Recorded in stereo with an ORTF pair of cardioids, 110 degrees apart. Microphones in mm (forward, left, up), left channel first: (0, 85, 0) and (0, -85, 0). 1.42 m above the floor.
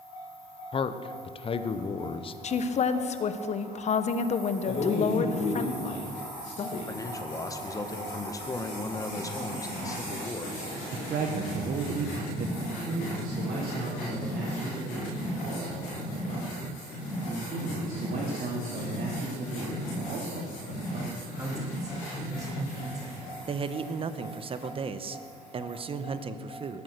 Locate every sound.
0.7 s a man speaking: 35° left, 0.9 m
2.4 s a woman speaking: 40° left, 1.1 m
4.7 s a man speaking: 45° left, 2 m
6.9 s a man speaking: 20° left, 1.6 m
10.9 s a man speaking: 55° right, 1.3 m
12.6 s a man speaking: 60° right, 5.5 m
17.3 s a man speaking: 55° right, 3 m
21.4 s a woman speaking: 20° right, 6 m
23.5 s a man speaking: 30° right, 1.0 m